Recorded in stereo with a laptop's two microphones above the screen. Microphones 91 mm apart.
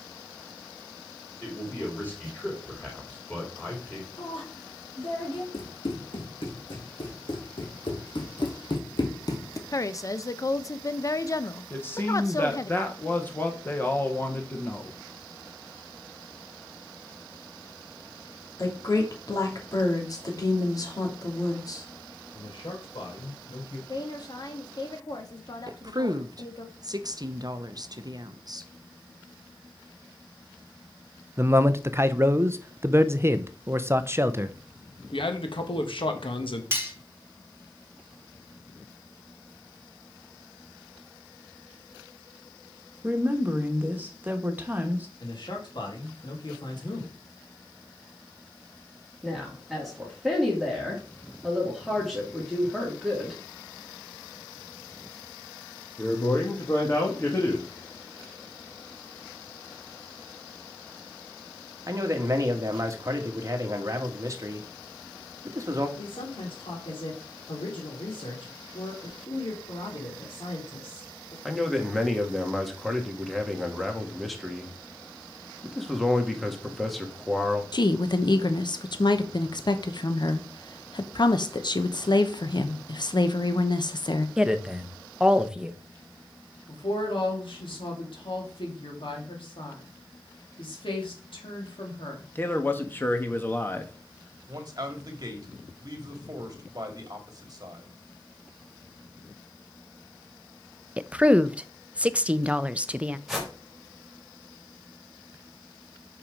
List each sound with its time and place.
1.4 s a man speaking: 20° left (ahead or behind), 2.5 m
4.2 s a woman speaking: 80° left, 3.5 m
5.5 s running footsteps: 75° left (ahead or behind), 4 m; by 9.6 s 35° left (ahead or behind), 1.4 m
9.7 s a woman speaking: 40° left (ahead or behind), 0.5 m
11.7 s a man speaking: 25° left (ahead or behind), 0.9 m
18.6 s a woman speaking: 45° left (ahead or behind), 3 m
22.3 s a man speaking: 75° left (ahead or behind), 3.5 m
23.9 s a woman speaking: 50° left (ahead or behind), 1.9 m
25.7 s a woman speaking: 45° right (ahead or behind), 0.7 m
31.4 s a man speaking: 25° right (ahead or behind), 0.5 m
35.1 s a man speaking: 70° left (ahead or behind), 1.2 m
36.7 s cutlery clinking: 25° right (ahead or behind), 2 m
43.0 s a woman speaking: 20° right (ahead or behind), 1.1 m
45.2 s a man speaking: 55° left (ahead or behind), 2 m
49.2 s a woman speaking: centre (ahead or behind), 2.5 m
56.0 s a man speaking: 30° left (ahead or behind), 1.7 m
61.9 s a man speaking: 35° right (ahead or behind), 1.7 m
66.0 s a man speaking: 85° left, 3 m
71.5 s a man speaking: centre (ahead or behind), 1.7 m
77.7 s a woman speaking: 55° left (ahead or behind), 0.9 m
84.4 s a woman speaking: 10° right (ahead or behind), 0.6 m
86.7 s a woman speaking: 70° left (ahead or behind), 2.5 m
92.3 s a man speaking: 25° left (ahead or behind), 1.3 m
94.5 s a man speaking: 45° right (ahead or behind), 2 m
101.0 s a woman speaking: 15° right (ahead or behind), 0.6 m
103.3 s a whoosh: 5° right (ahead or behind), 1.9 m